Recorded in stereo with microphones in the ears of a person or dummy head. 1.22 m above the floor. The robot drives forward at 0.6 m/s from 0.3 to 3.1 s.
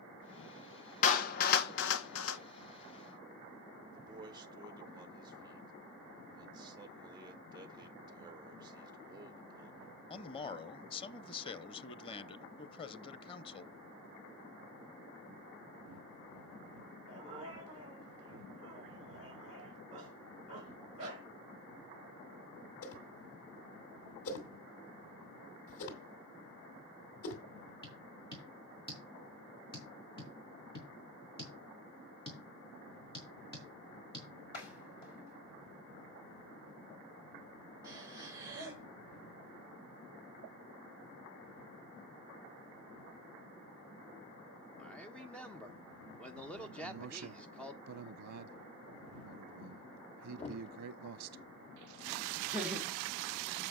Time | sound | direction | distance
1.0 | a clap | 45° left (ahead or behind) | 1.2 m
3.9 | a man speaking | 20° right (ahead or behind) | 1.1 m
10.1 | a man speaking | 30° left (ahead or behind) | 0.6 m
17.1 | a dog barking | 35° right (ahead or behind) | 5 m
22.8 | a whoosh | 70° left (ahead or behind) | 2.5 m
27.8 | tapping | 25° left (ahead or behind) | 4 m
34.5 | a door slam | 50° left (ahead or behind) | 4.5 m
37.8 | breathing | 20° right (ahead or behind) | 6.5 m
44.8 | a man speaking | 5° left (ahead or behind) | 1.0 m
46.8 | a man speaking | 75° right (ahead or behind) | 0.5 m
50.4 | knocking | 30° left (ahead or behind) | 1.6 m
52.5 | laughter | 5° right (ahead or behind) | 1.7 m